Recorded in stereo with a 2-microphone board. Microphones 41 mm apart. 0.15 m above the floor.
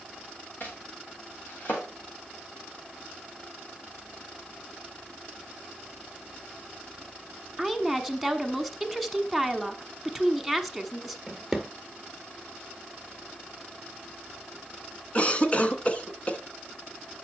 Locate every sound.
0.6 s chopping: 45° left (ahead or behind), 5 m
7.6 s a woman speaking: 5° right (ahead or behind), 1.1 m
11.3 s a drawer: 5° right (ahead or behind), 1.6 m
15.2 s a cough: 30° left (ahead or behind), 1.4 m